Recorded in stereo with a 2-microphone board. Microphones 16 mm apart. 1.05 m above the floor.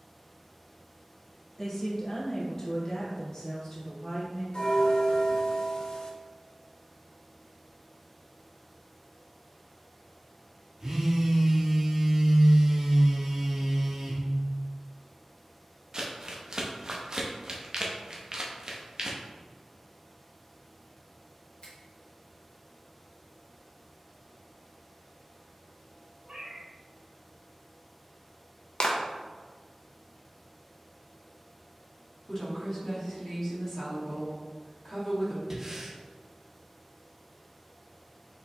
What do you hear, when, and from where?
1.6 s a woman speaking: 10° left (ahead or behind), 1.2 m; by 4.4 s 25° left (ahead or behind), 1.5 m
4.5 s a bell: 65° left (ahead or behind), 0.8 m
10.8 s a phone buzzing: 25° right (ahead or behind), 0.8 m
15.9 s crumpling: 35° right (ahead or behind), 0.7 m
21.6 s a finger snap: 60° left (ahead or behind), 1.1 m
26.2 s a cat meowing: 65° right (ahead or behind), 1.7 m
28.8 s a clap: 75° left (ahead or behind), 0.7 m
32.3 s a woman speaking: 30° left (ahead or behind), 1.9 m
35.5 s breathing: 20° right (ahead or behind), 0.7 m